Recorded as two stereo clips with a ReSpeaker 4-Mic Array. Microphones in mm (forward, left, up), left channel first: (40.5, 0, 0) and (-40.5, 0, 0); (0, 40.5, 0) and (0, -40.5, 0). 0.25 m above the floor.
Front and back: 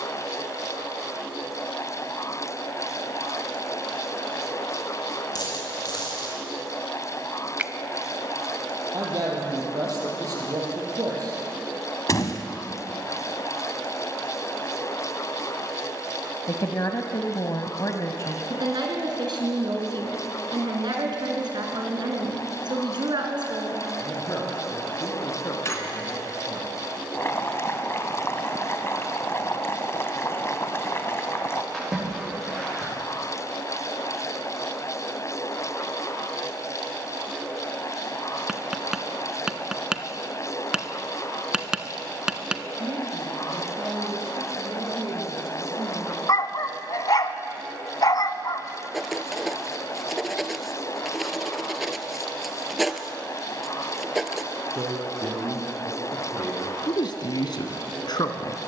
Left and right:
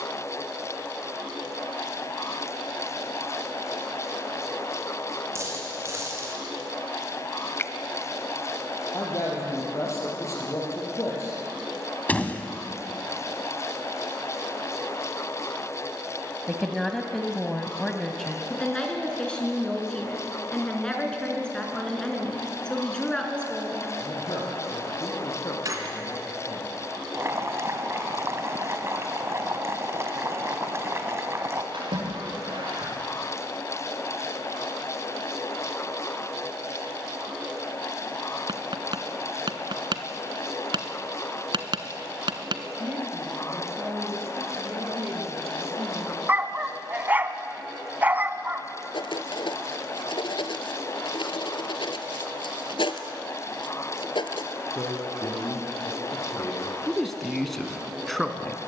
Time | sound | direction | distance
5.3 | a dropped coin | 35° right | 6.5 m
7.6 | a finger snap | 125° left | 0.8 m
8.9 | a man speaking | 140° left | 6.5 m
12.1 | a door slam | 25° left | 1.5 m
16.5 | a woman speaking | 10° left | 1.3 m
18.5 | a woman speaking | 165° left | 4 m
24.0 | a man speaking | 60° left | 5.5 m
25.6 | a squeak | 50° right | 2 m
27.1 | boiling | 45° right | 1.7 m
31.7 | a splash | 90° right | 8 m
38.5 | tapping | 100° right | 1.1 m
42.8 | a woman speaking | 150° right | 5 m
46.3 | a dog barking | 25° right | 0.9 m
48.9 | writing | 90° left | 1.2 m
54.7 | a man speaking | 135° left | 4 m
56.9 | a man speaking | 5° left | 1.9 m